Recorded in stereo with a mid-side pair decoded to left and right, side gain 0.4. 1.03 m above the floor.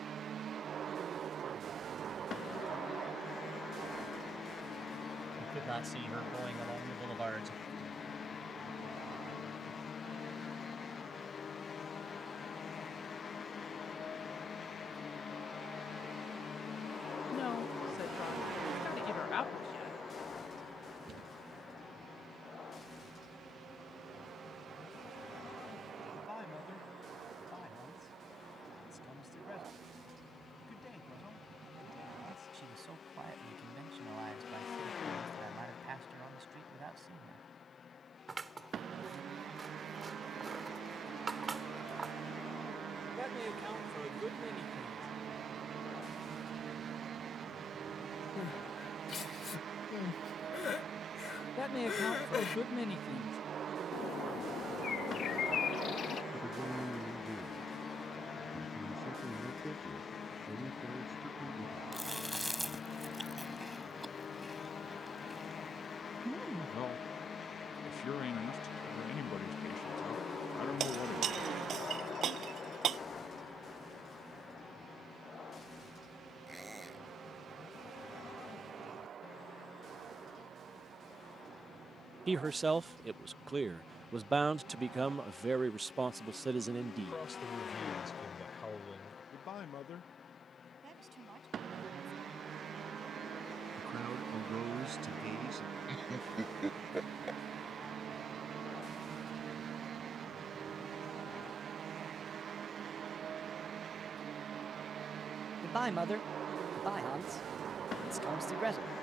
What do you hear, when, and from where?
5.4 s a man speaking: 25° right; by 7.5 s 20° right
17.3 s a woman speaking: 65° left
21.1 s a thud: 50° right
26.1 s a man speaking: 35° left
32.5 s a man speaking: 40° right
38.3 s scissors: 30° right
43.2 s a man speaking: 20° right
48.4 s crying: 60° left
51.6 s a man speaking: 40° left
53.9 s a bird: 70° left
56.3 s a man speaking: 10° left
61.9 s chewing: 5° left
66.7 s a man speaking: 65° left
70.8 s breaking glass: 60° right
76.5 s a squeak: 10° right
82.3 s a man speaking: 25° right
87.1 s a man speaking: 40° left
89.3 s a man speaking: 70° left
90.8 s a woman speaking: 45° right
93.8 s a man speaking: 55° right
95.9 s laughter: 15° right
105.6 s a man speaking: 20° right